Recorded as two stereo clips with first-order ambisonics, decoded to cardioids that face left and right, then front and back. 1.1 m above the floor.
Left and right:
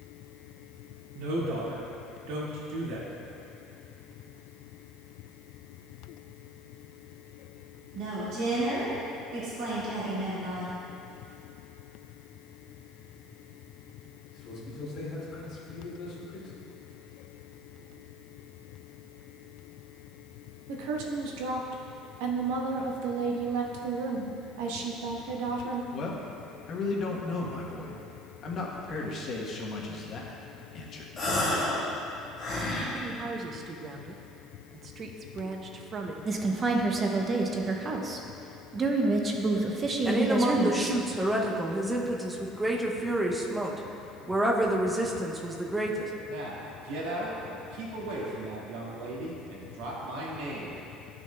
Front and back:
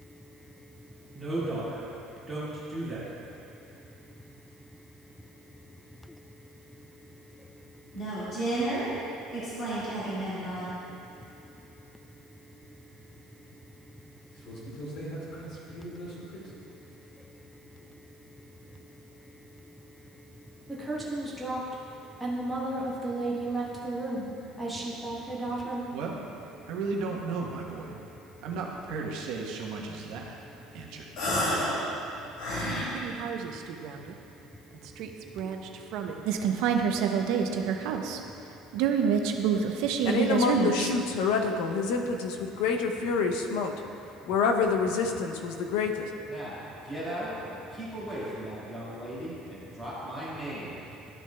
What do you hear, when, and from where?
1.1 s a woman speaking: 90° right, 1.9 m
7.9 s a woman speaking: 55° right, 1.9 m
14.3 s a man speaking: 40° left, 2.5 m
20.7 s a woman speaking: 95° right, 1.1 m
25.9 s a man speaking: 145° left, 1.0 m
31.2 s a gasp: 20° left, 2 m
32.9 s a woman speaking: 150° right, 0.6 m
36.2 s a woman speaking: 160° right, 0.6 m
40.0 s a woman speaking: 10° right, 0.6 m
46.3 s a man speaking: 80° right, 1.9 m